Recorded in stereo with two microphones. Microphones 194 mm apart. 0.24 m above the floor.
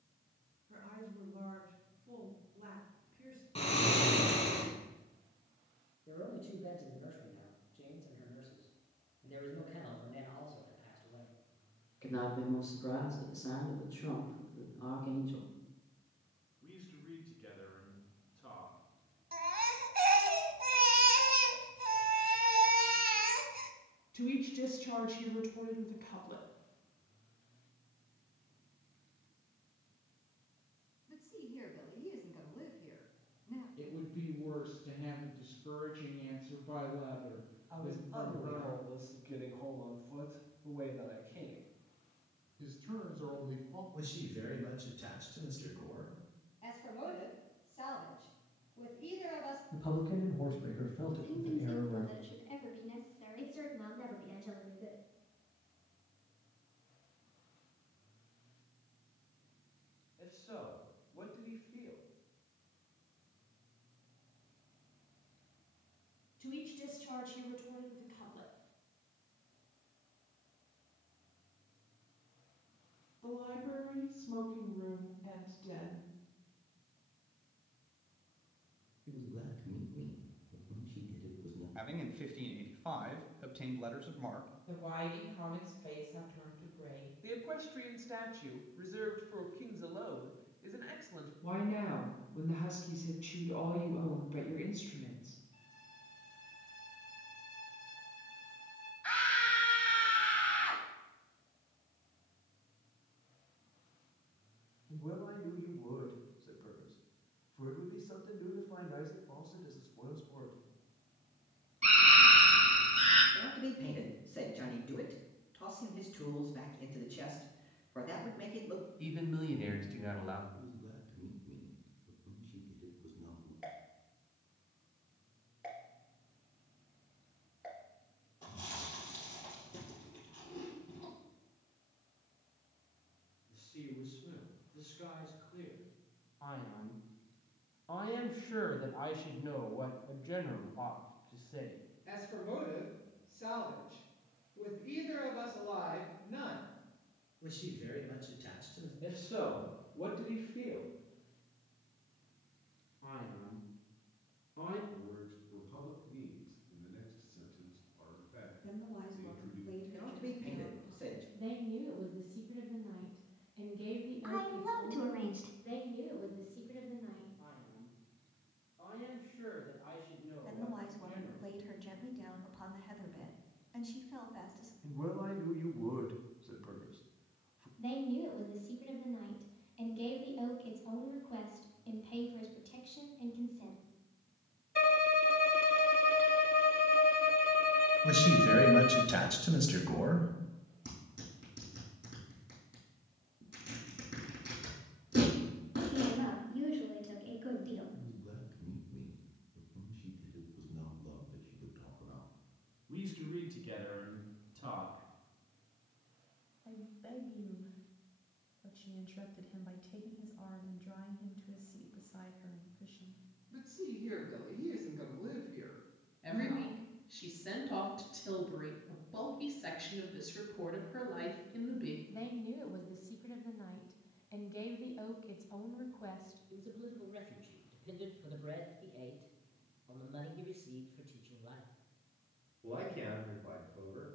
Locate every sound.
0.7 s a woman speaking: 45° right (ahead or behind), 2.5 m
3.5 s snoring: 30° left (ahead or behind), 1.6 m
6.1 s a man speaking: 30° left (ahead or behind), 3 m
12.0 s a man speaking: 15° left (ahead or behind), 3.5 m
16.6 s a man speaking: 5° left (ahead or behind), 3 m
19.3 s a baby crying: 50° right (ahead or behind), 0.6 m
24.1 s a woman speaking: 55° left (ahead or behind), 1.7 m
31.1 s a woman speaking: 15° left (ahead or behind), 1.3 m
33.8 s a woman speaking: 20° left (ahead or behind), 2.5 m
37.7 s a man speaking: 15° right (ahead or behind), 1.4 m
42.6 s a man speaking: 25° right (ahead or behind), 2 m
43.9 s a man speaking: 15° right (ahead or behind), 2.5 m
46.6 s a woman speaking: 35° left (ahead or behind), 1.9 m
49.7 s a man speaking: 25° left (ahead or behind), 1.1 m
51.1 s a woman speaking: 35° left (ahead or behind), 1.6 m
53.4 s a woman speaking: 5° right (ahead or behind), 2.5 m
60.2 s a man speaking: 15° left (ahead or behind), 1.6 m
66.4 s a woman speaking: 45° left (ahead or behind), 2 m
73.2 s a woman speaking: 35° left (ahead or behind), 1.6 m
79.1 s a man speaking: 45° right (ahead or behind), 2.0 m
81.8 s a man speaking: 5° right (ahead or behind), 0.9 m
84.7 s a woman speaking: 30° left (ahead or behind), 3.5 m
87.2 s a woman speaking: 15° right (ahead or behind), 1.1 m
91.4 s a woman speaking: 35° left (ahead or behind), 2.5 m
95.5 s a violin: 35° left (ahead or behind), 1.3 m
99.0 s a scream: 5° left (ahead or behind), 1.6 m
104.9 s a man speaking: 20° left (ahead or behind), 1.5 m
111.8 s a scream: 35° right (ahead or behind), 2.0 m
113.3 s a man speaking: 10° left (ahead or behind), 3 m
119.0 s a man speaking: 5° right (ahead or behind), 1.3 m
120.5 s a man speaking: 40° right (ahead or behind), 2.5 m
123.6 s a pop: 5° right (ahead or behind), 2.5 m
128.4 s chewing: 15° left (ahead or behind), 3.5 m
133.5 s a man speaking: 55° left (ahead or behind), 3 m
136.4 s a man speaking: 20° left (ahead or behind), 1.0 m
142.1 s a woman speaking: 45° left (ahead or behind), 3 m
147.4 s a man speaking: 45° left (ahead or behind), 3 m
149.0 s a man speaking: 20° left (ahead or behind), 3.5 m
153.0 s a man speaking: 55° left (ahead or behind), 2.5 m
154.9 s a man speaking: 30° left (ahead or behind), 3 m
158.6 s a woman speaking: 45° left (ahead or behind), 2.5 m
159.9 s a man speaking: centre (ahead or behind), 3 m
161.3 s a woman speaking: 30° right (ahead or behind), 2 m
164.2 s a woman speaking: 10° right (ahead or behind), 1.9 m
165.6 s a woman speaking: 10° left (ahead or behind), 3.5 m
167.4 s a man speaking: 20° left (ahead or behind), 4 m
170.4 s a woman speaking: centre (ahead or behind), 1.6 m
174.8 s a man speaking: 5° right (ahead or behind), 1.4 m
177.8 s a woman speaking: 35° left (ahead or behind), 1.7 m
184.8 s a violin: 55° left (ahead or behind), 0.5 m
188.0 s a man speaking: 5° left (ahead or behind), 1.1 m
190.8 s tearing paper: 65° right (ahead or behind), 3.5 m
195.8 s a woman speaking: 40° right (ahead or behind), 2 m
197.9 s a man speaking: 65° right (ahead or behind), 2.5 m
202.9 s a man speaking: 30° right (ahead or behind), 2.5 m
206.7 s a woman speaking: 5° left (ahead or behind), 1.0 m
213.5 s a woman speaking: 20° right (ahead or behind), 2.5 m
216.2 s a woman speaking: centre (ahead or behind), 3.5 m
222.1 s a woman speaking: 15° left (ahead or behind), 1.0 m
226.5 s a man speaking: 35° right (ahead or behind), 2 m
232.6 s a man speaking: 35° right (ahead or behind), 3 m